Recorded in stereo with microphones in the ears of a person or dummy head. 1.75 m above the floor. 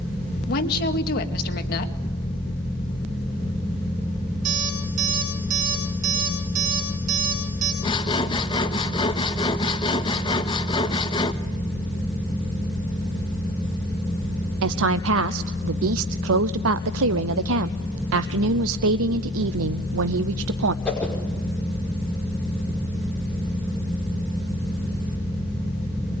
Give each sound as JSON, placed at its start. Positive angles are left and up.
{"t": 0.5, "sound": "a woman speaking", "side_deg": 55, "distance_m": 2.0}
{"t": 4.5, "sound": "an alarm clock", "side_deg": -45, "distance_m": 7.0}
{"t": 7.8, "sound": "sawing", "side_deg": 25, "distance_m": 1.3}
{"t": 14.6, "sound": "a woman speaking", "side_deg": -75, "distance_m": 0.7}
{"t": 20.9, "sound": "a whoosh", "side_deg": 5, "distance_m": 5.5}